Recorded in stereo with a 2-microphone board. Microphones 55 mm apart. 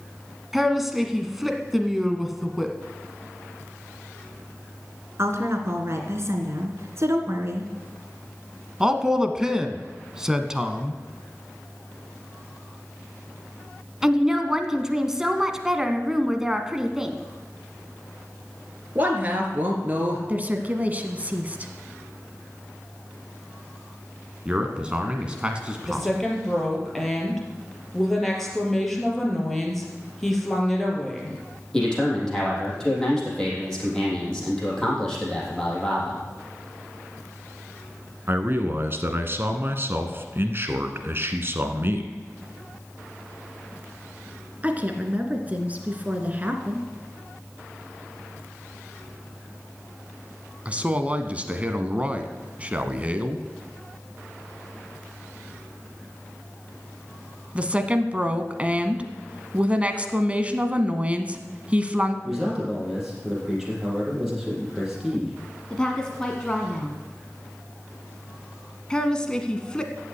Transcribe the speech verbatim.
Carelessly he flicked the mule with the whip. I'll turn up all right by sundown, so don't worry. I'll pull the pin, said Tom. And you know one can dream so much better in a room where there are pretty things. One half won't know their circulation ceased. You're disarming as fast as possible. The second broke, and, with an exclamation of annoyance, he flung it away. He determined, however, to avenge the fate of his companions and to accomplish the death of Ali Baba. I realized that I saw myself, in short, as she saw me. I can't remember things before they happen. I saw a light just ahead on the right. Shall we hail? The second broke, and, with an exclamation of annoyance, he flung... The result of all this, for the preacher, however, was a certain prestige. The path is quite dry now. Carelessly he flicked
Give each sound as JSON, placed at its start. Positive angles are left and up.
{"t": 0.5, "sound": "a woman speaking", "side_deg": -5, "distance_m": 1.5}
{"t": 5.2, "sound": "a woman speaking", "side_deg": -50, "distance_m": 2.5}
{"t": 8.8, "sound": "a man speaking", "side_deg": -10, "distance_m": 1.2}
{"t": 14.0, "sound": "a woman speaking", "side_deg": -10, "distance_m": 1.2}
{"t": 18.9, "sound": "a woman speaking", "side_deg": -30, "distance_m": 2.0}
{"t": 20.3, "sound": "a woman speaking", "side_deg": -25, "distance_m": 1.2}
{"t": 24.4, "sound": "a man speaking", "side_deg": -20, "distance_m": 1.3}
{"t": 25.9, "sound": "a woman speaking", "side_deg": 5, "distance_m": 3.5}
{"t": 31.7, "sound": "a man speaking", "side_deg": 10, "distance_m": 5.5}
{"t": 38.3, "sound": "a man speaking", "side_deg": -40, "distance_m": 1.5}
{"t": 44.6, "sound": "a woman speaking", "side_deg": -25, "distance_m": 2.0}
{"t": 50.6, "sound": "a man speaking", "side_deg": -25, "distance_m": 1.1}
{"t": 57.5, "sound": "a woman speaking", "side_deg": -20, "distance_m": 1.1}
{"t": 62.2, "sound": "a man speaking", "side_deg": -5, "distance_m": 5.0}
{"t": 65.7, "sound": "a woman speaking", "side_deg": 15, "distance_m": 1.4}
{"t": 68.9, "sound": "a woman speaking", "side_deg": 15, "distance_m": 1.3}